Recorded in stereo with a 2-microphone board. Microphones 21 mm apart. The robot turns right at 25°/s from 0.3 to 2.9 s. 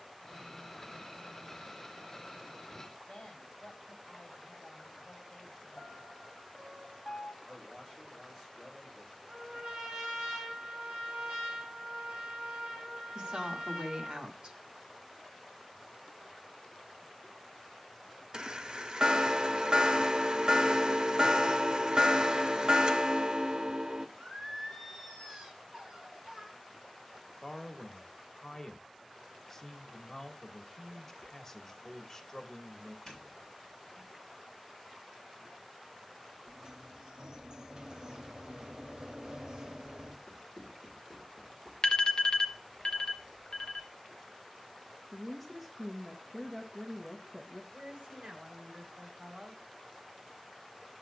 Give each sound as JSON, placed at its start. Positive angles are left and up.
{"t": 3.1, "sound": "a woman speaking", "side_deg": 50, "distance_m": 3.5}
{"t": 5.8, "sound": "a piano", "side_deg": 35, "distance_m": 3.0}
{"t": 7.4, "sound": "a man speaking", "side_deg": 30, "distance_m": 4.0}
{"t": 9.3, "sound": "a trumpet", "side_deg": -40, "distance_m": 5.5}
{"t": 13.2, "sound": "a woman speaking", "side_deg": -35, "distance_m": 1.9}
{"t": 18.3, "sound": "a chime", "side_deg": -40, "distance_m": 0.6}
{"t": 24.2, "sound": "singing", "side_deg": -15, "distance_m": 3.0}
{"t": 27.4, "sound": "a man speaking", "side_deg": 25, "distance_m": 1.1}
{"t": 33.0, "sound": "a doorbell", "side_deg": 25, "distance_m": 5.5}
{"t": 36.5, "sound": "a sliding door", "side_deg": -35, "distance_m": 0.8}
{"t": 40.3, "sound": "running footsteps", "side_deg": 25, "distance_m": 8.5}
{"t": 41.8, "sound": "an alarm", "side_deg": 45, "distance_m": 0.9}
{"t": 45.1, "sound": "a woman speaking", "side_deg": 10, "distance_m": 0.9}
{"t": 47.7, "sound": "a woman speaking", "side_deg": -35, "distance_m": 3.0}